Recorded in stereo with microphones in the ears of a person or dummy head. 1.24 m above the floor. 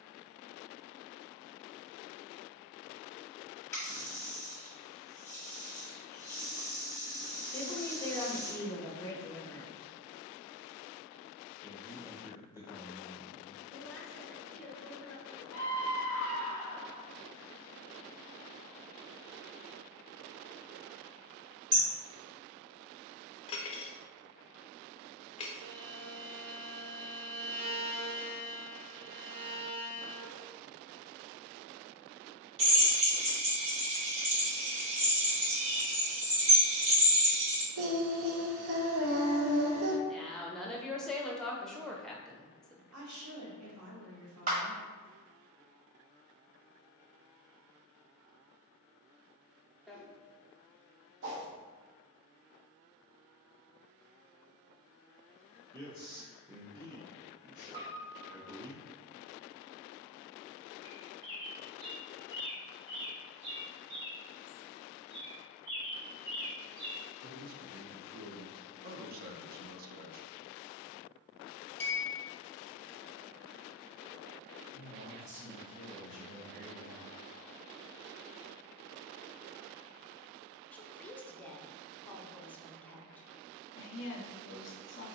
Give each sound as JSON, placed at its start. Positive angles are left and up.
{"t": 3.7, "sound": "a running tap", "side_deg": 15, "distance_m": 0.7}
{"t": 7.5, "sound": "a woman speaking", "side_deg": 10, "distance_m": 1.0}
{"t": 11.6, "sound": "a man speaking", "side_deg": -5, "distance_m": 1.1}
{"t": 13.7, "sound": "a woman speaking", "side_deg": 5, "distance_m": 1.5}
{"t": 15.5, "sound": "a scream", "side_deg": 10, "distance_m": 2.0}
{"t": 21.7, "sound": "hammering", "side_deg": -30, "distance_m": 1.4}
{"t": 23.5, "sound": "cutlery clinking", "side_deg": 30, "distance_m": 0.5}
{"t": 25.6, "sound": "a violin", "side_deg": -55, "distance_m": 0.7}
{"t": 32.6, "sound": "a drill", "side_deg": -40, "distance_m": 0.8}
{"t": 37.8, "sound": "singing", "side_deg": -80, "distance_m": 0.9}
{"t": 40.1, "sound": "a woman speaking", "side_deg": 5, "distance_m": 0.6}
{"t": 42.9, "sound": "a woman speaking", "side_deg": -70, "distance_m": 1.4}
{"t": 44.5, "sound": "a clap", "side_deg": -40, "distance_m": 1.2}
{"t": 49.9, "sound": "a drawer", "side_deg": -5, "distance_m": 0.7}
{"t": 51.2, "sound": "a whoosh", "side_deg": -70, "distance_m": 1.0}
{"t": 55.7, "sound": "a man speaking", "side_deg": -15, "distance_m": 0.6}
{"t": 57.7, "sound": "a piano", "side_deg": -20, "distance_m": 0.6}
{"t": 60.8, "sound": "a bird", "side_deg": -60, "distance_m": 1.8}
{"t": 67.2, "sound": "a man speaking", "side_deg": -50, "distance_m": 0.8}
{"t": 71.8, "sound": "a bell", "side_deg": 10, "distance_m": 0.9}
{"t": 74.7, "sound": "a man speaking", "side_deg": -50, "distance_m": 1.1}
{"t": 80.7, "sound": "a woman speaking", "side_deg": 5, "distance_m": 0.6}
{"t": 83.8, "sound": "a woman speaking", "side_deg": 35, "distance_m": 1.1}